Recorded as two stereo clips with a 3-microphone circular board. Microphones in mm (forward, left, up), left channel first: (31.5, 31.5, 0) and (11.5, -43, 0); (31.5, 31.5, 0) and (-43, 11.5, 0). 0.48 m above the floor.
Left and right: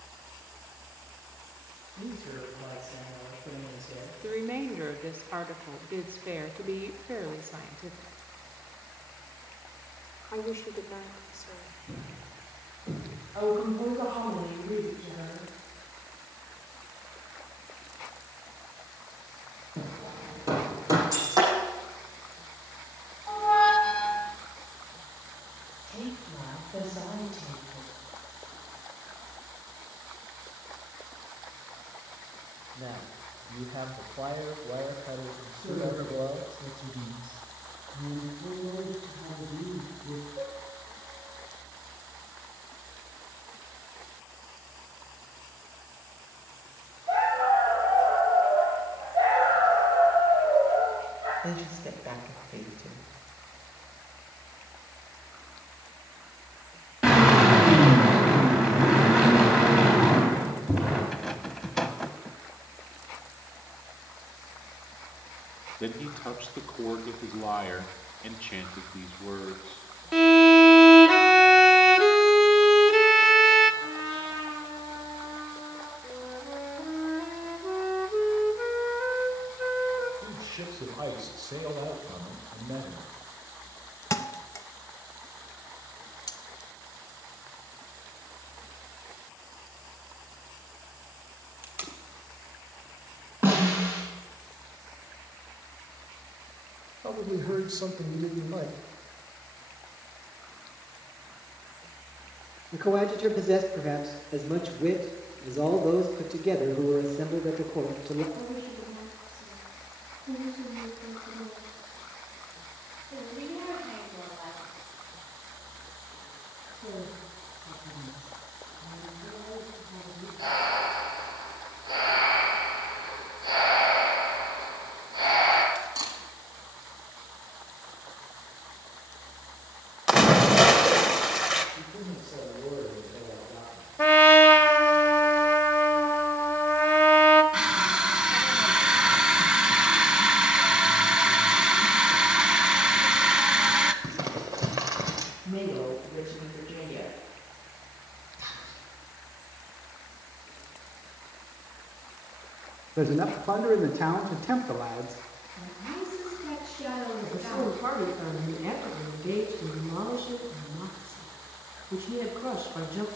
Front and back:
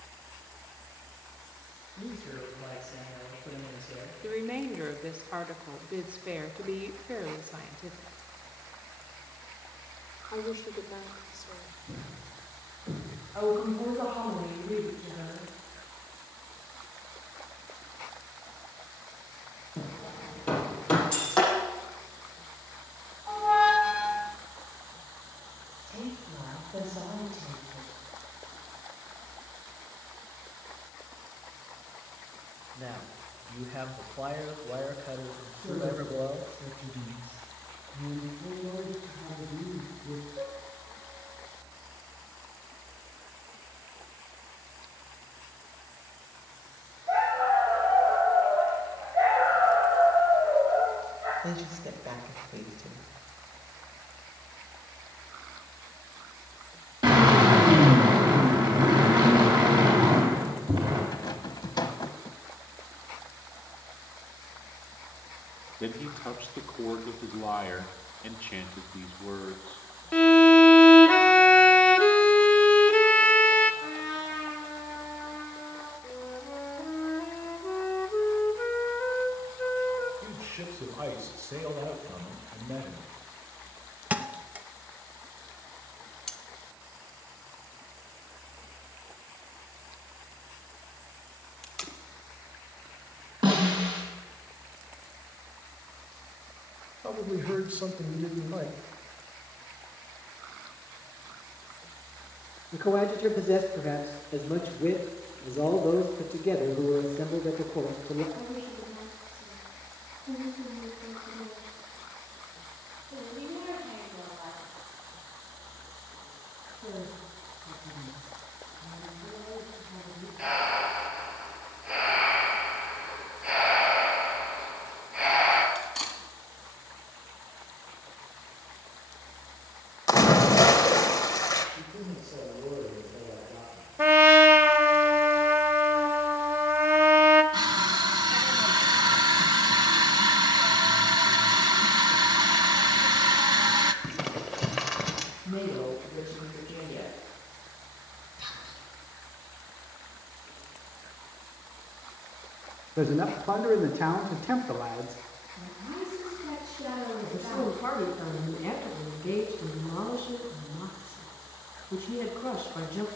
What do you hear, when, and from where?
2.0 s a man speaking: 70° right, 7.5 m; by 4.2 s 50° right, 6 m
4.2 s a woman speaking: 115° right, 1.0 m
10.3 s a woman speaking: 35° left, 1.3 m
11.9 s a thud: 165° right, 9.5 m
13.3 s a woman speaking: 105° right, 3 m
19.8 s hammering: 60° right, 3.5 m
21.1 s breaking glass: 60° right, 8 m
23.3 s a squeak: 125° left, 0.8 m
25.9 s a woman speaking: 160° left, 3 m
32.8 s a man speaking: 100° right, 1.9 m
35.5 s a woman speaking: 100° right, 6 m
40.4 s a piano: 125° right, 3 m
47.1 s a dog barking: 125° right, 5 m
51.4 s a woman speaking: 165° right, 2.5 m
57.0 s a drill: 175° left, 4 m
61.1 s a rattle: 10° right, 0.7 m
65.8 s a man speaking: 35° left, 1.2 m
70.1 s a violin: 25° right, 0.9 m
73.8 s a trumpet: 80° right, 4 m
76.0 s a flute: 25° right, 1.4 m
80.2 s a man speaking: 120° right, 2.5 m
84.1 s a thud: 125° left, 0.6 m
86.3 s cutlery clinking: 100° left, 0.8 m
91.6 s tape being pulled: 65° right, 1.4 m
93.4 s a snare drum: 165° right, 4.5 m
97.0 s a man speaking: 95° right, 2.0 m
102.7 s a man speaking: 30° right, 1.4 m
108.3 s a woman speaking: 90° right, 4 m
113.1 s a woman speaking: 175° right, 8.5 m
116.7 s a woman speaking: 95° right, 4.5 m
120.4 s breathing: 90° right, 3.5 m
125.8 s cutlery clinking: 70° right, 2 m
130.1 s a splash: 20° right, 1.4 m
131.8 s a man speaking: 175° left, 8.5 m
134.0 s a trumpet: 135° left, 1.0 m
137.5 s crushing: 175° left, 0.8 m
144.0 s crumpling: 75° right, 1.7 m
145.4 s a woman speaking: 45° right, 5 m
148.4 s whispering: 160° right, 4.5 m
153.0 s a man speaking: 130° right, 1.2 m
155.6 s a woman speaking: 165° left, 8.5 m
157.2 s a woman speaking: 45° right, 4 m